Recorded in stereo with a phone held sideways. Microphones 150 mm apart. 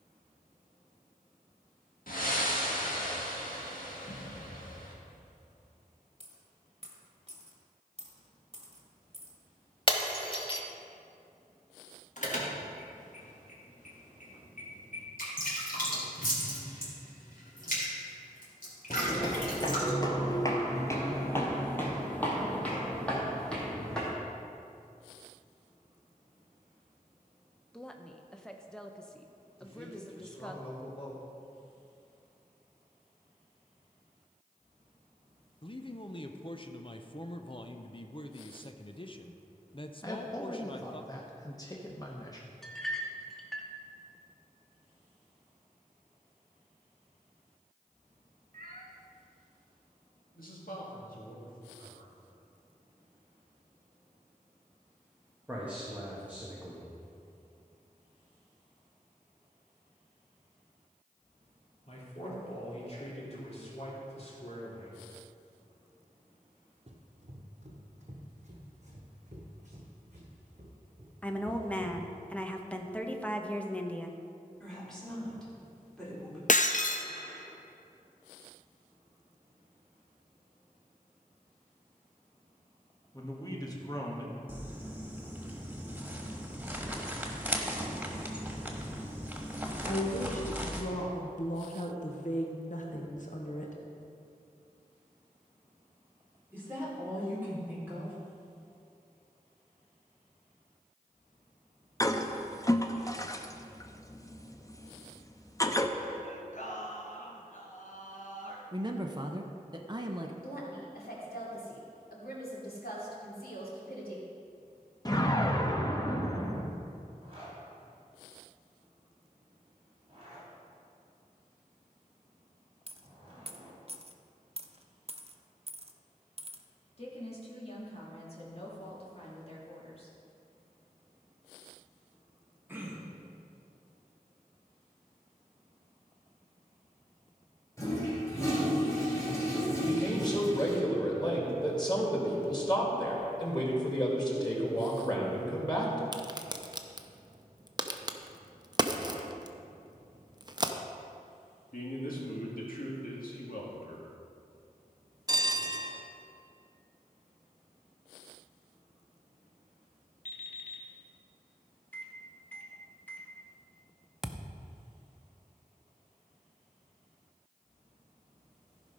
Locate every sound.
2.1 s breathing: 70° left (ahead or behind), 1.6 m
6.2 s a dropped coin: 45° right (ahead or behind), 1.7 m
9.9 s breaking glass: 35° left (ahead or behind), 1.2 m
12.2 s an alarm: 55° left (ahead or behind), 1.8 m
15.2 s dripping: 75° left (ahead or behind), 3 m
18.9 s footsteps: 35° left (ahead or behind), 1.3 m; by 24.1 s 5° left (ahead or behind), 3 m
27.7 s a woman speaking: 5° left (ahead or behind), 0.6 m
29.6 s a man speaking: 40° left (ahead or behind), 2.5 m
35.6 s a man speaking: 35° left (ahead or behind), 0.6 m
40.0 s a man speaking: 25° left (ahead or behind), 1.0 m
42.6 s a clink: 5° left (ahead or behind), 1.0 m
48.5 s a cat meowing: 75° right (ahead or behind), 2 m
50.4 s a man speaking: 70° left (ahead or behind), 2 m
55.5 s a man speaking: 10° right (ahead or behind), 1.5 m
61.9 s a man speaking: 45° left (ahead or behind), 3 m
66.9 s running footsteps: 45° right (ahead or behind), 1.6 m; by 72.0 s 50° right (ahead or behind), 4.5 m
71.2 s a woman speaking: 10° left (ahead or behind), 0.9 m
74.6 s a woman speaking: 5° left (ahead or behind), 4 m
76.5 s breaking glass: 60° left (ahead or behind), 0.5 m
83.1 s a man speaking: 25° left (ahead or behind), 1.7 m
84.5 s crumpling: 10° right (ahead or behind), 1.2 m
89.8 s a woman speaking: 60° left (ahead or behind), 1.0 m
96.5 s a woman speaking: 15° right (ahead or behind), 4 m
102.0 s a toilet flushing: 20° left (ahead or behind), 0.5 m
106.2 s singing: 60° left (ahead or behind), 2.5 m
108.7 s a man speaking: 30° right (ahead or behind), 0.7 m
110.4 s a woman speaking: 85° left, 2.5 m
115.0 s a whoosh: 25° left (ahead or behind), 0.8 m
117.2 s a zipper: 40° right (ahead or behind), 3 m
122.9 s a dropped coin: 40° right (ahead or behind), 0.6 m
127.0 s a woman speaking: 40° left (ahead or behind), 2.5 m
132.7 s throat clearing: 15° right (ahead or behind), 1.5 m
137.8 s a toilet flushing: 20° left (ahead or behind), 3.5 m
139.8 s a man speaking: 30° left (ahead or behind), 2 m
146.1 s a crack: 30° right (ahead or behind), 0.5 m
151.7 s a man speaking: 70° left (ahead or behind), 2 m
155.3 s a bell: 25° right (ahead or behind), 0.6 m
160.2 s an alarm clock: 70° left (ahead or behind), 1.5 m
161.9 s a microwave: 10° left (ahead or behind), 1.2 m
164.2 s a thud: centre (ahead or behind), 0.5 m